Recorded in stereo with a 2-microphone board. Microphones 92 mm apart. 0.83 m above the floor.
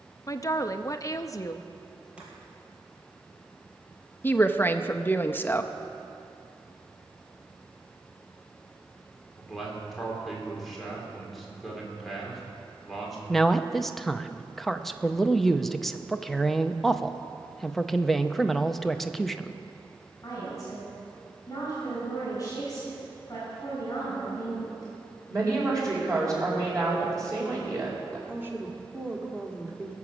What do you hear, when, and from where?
0.3 s a woman speaking: 35° left (ahead or behind), 0.6 m
2.2 s chopping: 10° right (ahead or behind), 3 m
4.2 s a woman speaking: 20° left (ahead or behind), 0.6 m
9.4 s a man speaking: centre (ahead or behind), 2.5 m
13.3 s a man speaking: centre (ahead or behind), 0.5 m
20.2 s a woman speaking: 35° left (ahead or behind), 5 m
25.3 s a woman speaking: 40° right (ahead or behind), 4 m
28.3 s a woman speaking: 20° right (ahead or behind), 2.0 m